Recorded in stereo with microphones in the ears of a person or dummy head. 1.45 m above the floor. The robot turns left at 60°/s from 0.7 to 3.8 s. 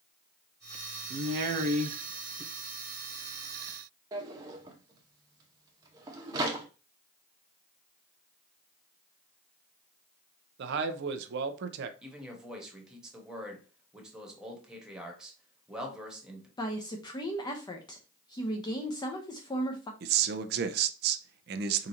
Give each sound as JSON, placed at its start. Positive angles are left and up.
{"t": 1.1, "sound": "a woman speaking", "azimuth_deg": -90, "distance_m": 0.6}
{"t": 4.1, "sound": "a drawer", "side_deg": -20, "distance_m": 1.0}
{"t": 10.6, "sound": "a man speaking", "side_deg": -65, "distance_m": 0.6}
{"t": 12.0, "sound": "a man speaking", "side_deg": 0, "distance_m": 1.4}
{"t": 16.6, "sound": "a woman speaking", "side_deg": 20, "distance_m": 0.8}
{"t": 20.0, "sound": "a man speaking", "side_deg": -50, "distance_m": 0.5}